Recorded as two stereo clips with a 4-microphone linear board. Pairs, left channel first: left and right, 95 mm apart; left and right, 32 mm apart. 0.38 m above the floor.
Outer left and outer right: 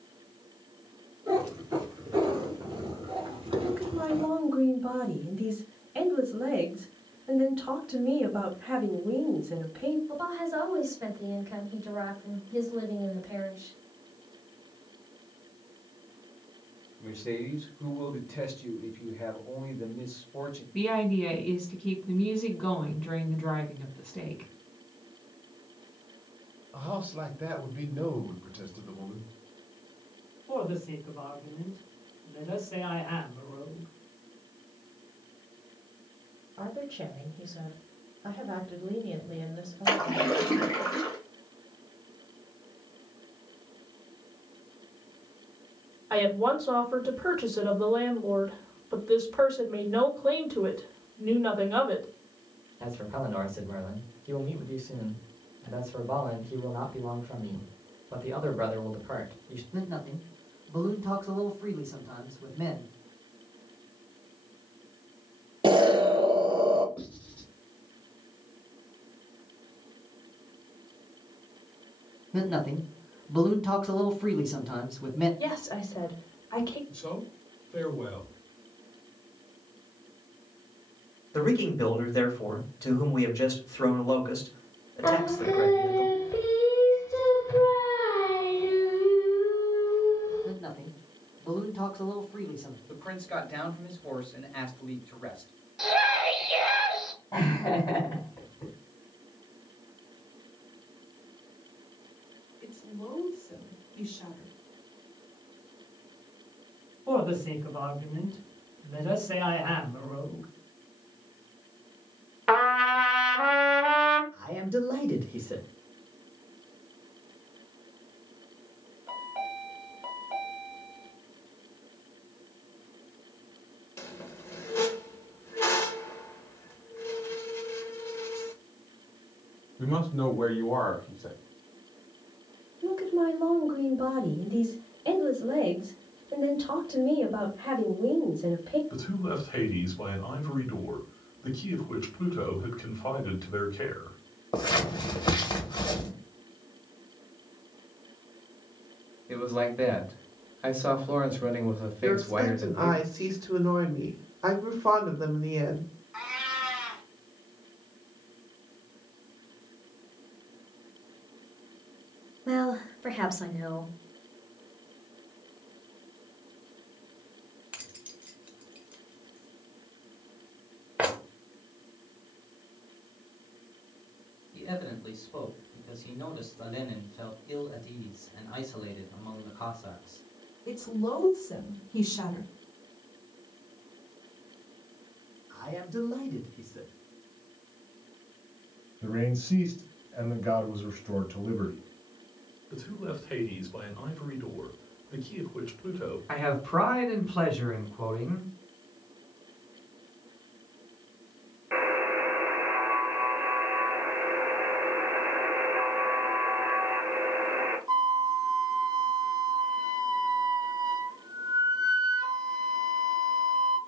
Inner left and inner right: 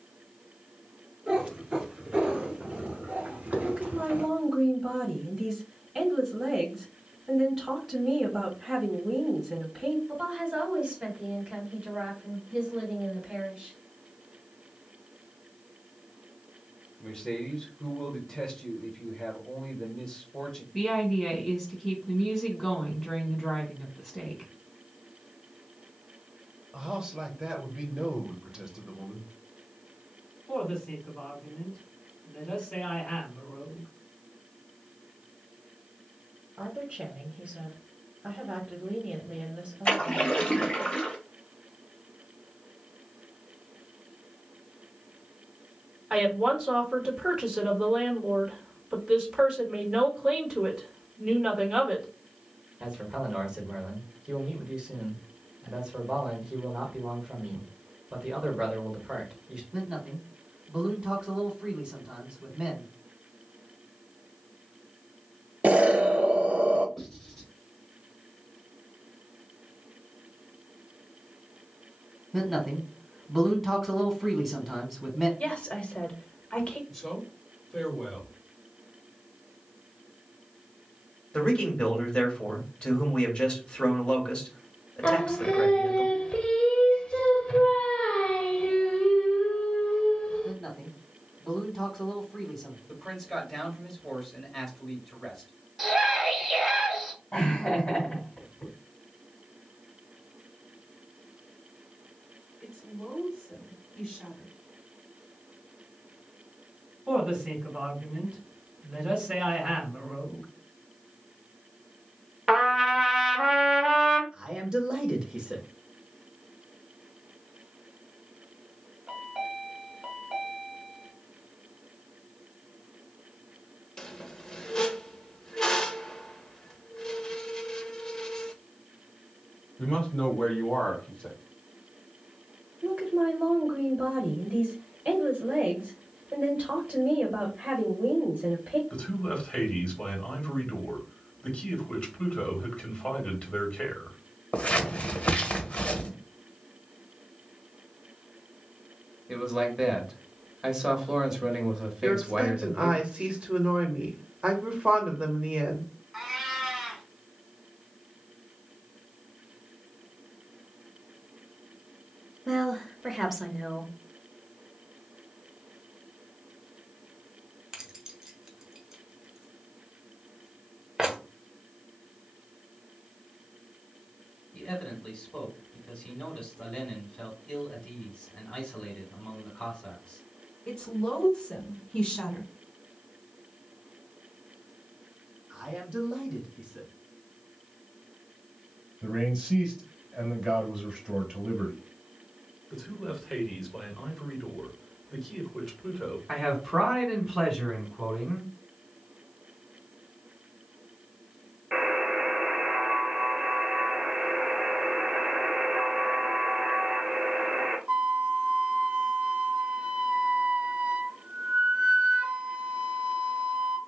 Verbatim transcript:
Look at my long green body and these endless legs, and then talk to me about having wings and a paint. Papa has always spent the income he derived from his living in the parish. Mercedes, who will detest you if you have only the misfortune? The idea is to keep the music going during the driving of the stake. A house like that would be known, protested the woman. For the sake of argument, let us say I am a rogue. Arthur Channing, he said, I have acted leniently in this case. I at once offered to purchase it of the landlord, but this person made no claim to it, knew nothing of it. As for Pellinore, said Merlin, he will meet with you soon, and as for Balin, he will not be long from you. But the other brother will depart. You split nothing. Balloon talks a little freely sometimes, with men. Meant nothing. Balloon talks a little freely sometimes, with men. Yes, I said. I can't. So, farewell. The rigging builder, therefore, to whom we have just thrown a locust, attacks the correct vehicle. Meant nothing. Balloon talks a little freely sometimes. The prince got down from his horse and asked leave to rest. It's loathsome, he shouted. For the sake of argument, let us say I am a rogue. I am delighted, he said. We must know where you are, he said. Look at my long green body and these endless legs, and then talk to me about having wings and a pig. The two left Hades by an ivory door, the key of which Pluto had confided to their care. It was like that. I saw Florence running with a face whiter than Your eyes ceased to annoy me. I grew fond of them in the end. Well, perhaps I know. He evidently spoke because he noticed Olenin felt ill at ease and isolated among the Cossacks. It's loathsome, he shuddered. I am delighted, he said. The rain ceased, and the god was restored to liberty. The two left Hades by an ivory door, the key of which Pluto... I have pride and pleasure in quoting...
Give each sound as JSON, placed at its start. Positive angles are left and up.
{"t": 1.3, "sound": "a cat meowing", "side_deg": -40, "distance_m": 1.8}
{"t": 3.6, "sound": "a woman speaking", "side_deg": -15, "distance_m": 2.0}
{"t": 10.1, "sound": "a woman speaking", "side_deg": -30, "distance_m": 1.4}
{"t": 17.0, "sound": "a man speaking", "side_deg": 5, "distance_m": 1.1}
{"t": 20.7, "sound": "a woman speaking", "side_deg": 15, "distance_m": 2.0}
{"t": 26.7, "sound": "a man speaking", "side_deg": -20, "distance_m": 1.1}
{"t": 30.5, "sound": "a woman speaking", "side_deg": 30, "distance_m": 3.0}
{"t": 36.6, "sound": "a woman speaking", "side_deg": -45, "distance_m": 1.9}
{"t": 39.9, "sound": "a splash", "side_deg": 45, "distance_m": 3.0}
{"t": 46.1, "sound": "a woman speaking", "side_deg": -35, "distance_m": 2.5}
{"t": 52.8, "sound": "a man speaking", "side_deg": -25, "distance_m": 1.2}
{"t": 59.7, "sound": "a man speaking", "side_deg": -30, "distance_m": 1.6}
{"t": 65.6, "sound": "an explosion", "side_deg": -60, "distance_m": 0.7}
{"t": 67.0, "sound": "writing", "side_deg": 15, "distance_m": 1.9}
{"t": 72.3, "sound": "a man speaking", "side_deg": -5, "distance_m": 1.8}
{"t": 75.4, "sound": "a woman speaking", "side_deg": 45, "distance_m": 1.3}
{"t": 76.9, "sound": "a man speaking", "side_deg": 10, "distance_m": 1.5}
{"t": 81.3, "sound": "a man speaking", "side_deg": 35, "distance_m": 1.7}
{"t": 85.0, "sound": "singing", "side_deg": 30, "distance_m": 0.9}
{"t": 90.4, "sound": "a man speaking", "side_deg": 15, "distance_m": 2.0}
{"t": 92.9, "sound": "a man speaking", "side_deg": 15, "distance_m": 2.0}
{"t": 95.8, "sound": "a scream", "side_deg": -5, "distance_m": 1.1}
{"t": 97.3, "sound": "laughter", "side_deg": 40, "distance_m": 2.5}
{"t": 102.6, "sound": "a woman speaking", "side_deg": 25, "distance_m": 3.0}
{"t": 107.1, "sound": "a woman speaking", "side_deg": -45, "distance_m": 2.0}
{"t": 112.5, "sound": "a trumpet", "side_deg": -5, "distance_m": 0.8}
{"t": 114.3, "sound": "a man speaking", "side_deg": -25, "distance_m": 0.9}
{"t": 119.1, "sound": "a chime", "side_deg": -20, "distance_m": 1.0}
{"t": 124.0, "sound": "a squeak", "side_deg": 25, "distance_m": 0.6}
{"t": 129.8, "sound": "a man speaking", "side_deg": 45, "distance_m": 3.0}
{"t": 132.8, "sound": "a woman speaking", "side_deg": -45, "distance_m": 1.1}
{"t": 138.9, "sound": "a man speaking", "side_deg": 40, "distance_m": 1.8}
{"t": 144.5, "sound": "scissors", "side_deg": 50, "distance_m": 1.3}
{"t": 149.3, "sound": "a man speaking", "side_deg": -20, "distance_m": 1.1}
{"t": 152.0, "sound": "a woman speaking", "side_deg": -40, "distance_m": 1.1}
{"t": 156.1, "sound": "a cat meowing", "side_deg": -5, "distance_m": 1.1}
{"t": 162.5, "sound": "a woman speaking", "side_deg": -5, "distance_m": 0.9}
{"t": 167.7, "sound": "keys jangling", "side_deg": -15, "distance_m": 0.9}
{"t": 174.5, "sound": "a man speaking", "side_deg": 40, "distance_m": 2.0}
{"t": 180.7, "sound": "a woman speaking", "side_deg": 40, "distance_m": 1.4}
{"t": 185.5, "sound": "a man speaking", "side_deg": -40, "distance_m": 1.7}
{"t": 189.0, "sound": "a man speaking", "side_deg": -30, "distance_m": 3.0}
{"t": 192.7, "sound": "a man speaking", "side_deg": 10, "distance_m": 1.3}
{"t": 196.3, "sound": "a man speaking", "side_deg": 0, "distance_m": 1.8}
{"t": 201.7, "sound": "a buzzer", "side_deg": -20, "distance_m": 0.8}
{"t": 207.9, "sound": "a flute", "side_deg": -45, "distance_m": 0.6}